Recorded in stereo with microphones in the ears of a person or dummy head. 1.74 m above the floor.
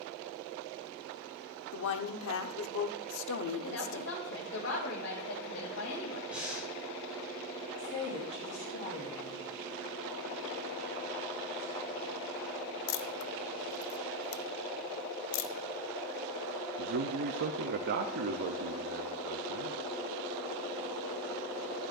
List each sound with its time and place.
1.7 s a woman speaking: 80° left, 1.0 m
3.6 s a woman speaking: 75° left (ahead or behind), 2.5 m
6.3 s breathing: centre (ahead or behind), 2.5 m
7.8 s a woman speaking: 45° left (ahead or behind), 3 m
12.9 s a camera shutter: 70° left (ahead or behind), 0.6 m
16.8 s a man speaking: 40° right (ahead or behind), 0.6 m